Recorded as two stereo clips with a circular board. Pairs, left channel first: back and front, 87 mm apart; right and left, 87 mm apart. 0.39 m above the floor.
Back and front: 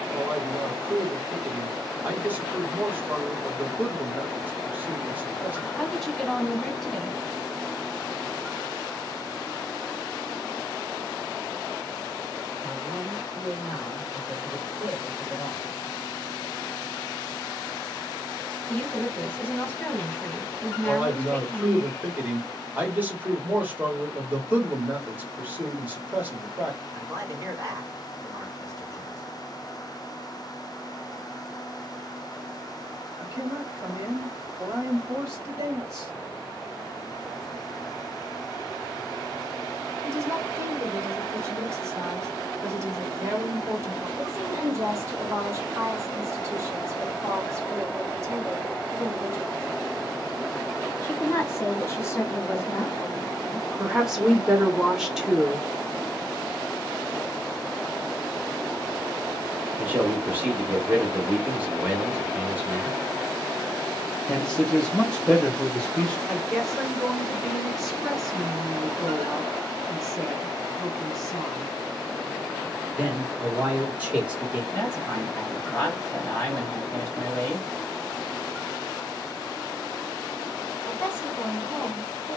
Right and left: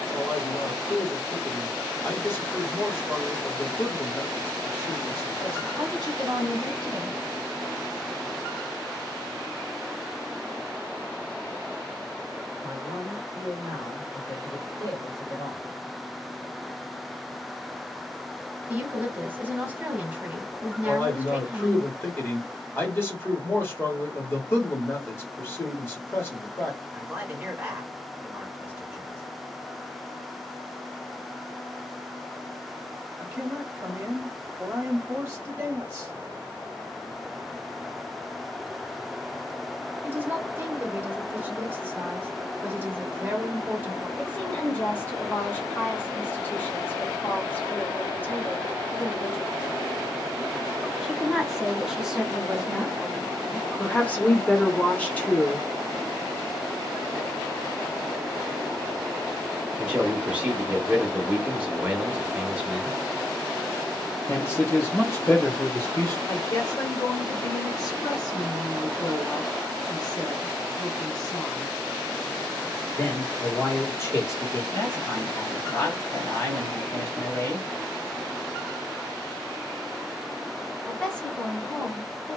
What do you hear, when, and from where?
0.1 s a man speaking: 55° right, 1.1 m
5.8 s a woman speaking: 95° left, 1.2 m
12.6 s a man speaking: 75° right, 2 m
18.7 s a woman speaking: 130° left, 1.0 m
20.9 s a man speaking: 55° right, 1.2 m
26.9 s a man speaking: 20° left, 1.8 m
33.2 s a man speaking: 25° left, 1.5 m
40.0 s a woman speaking: 30° left, 1.0 m
44.2 s a woman speaking: 35° right, 1.2 m
51.0 s a woman speaking: 165° left, 0.9 m
53.8 s a woman speaking: 70° right, 0.8 m
59.8 s a man speaking: 35° left, 0.8 m
64.3 s a man speaking: 110° right, 1.3 m
66.3 s a woman speaking: 90° right, 1.3 m
73.0 s a man speaking: 60° right, 1.6 m
74.7 s a man speaking: 125° right, 1.6 m
80.9 s a woman speaking: 155° right, 1.2 m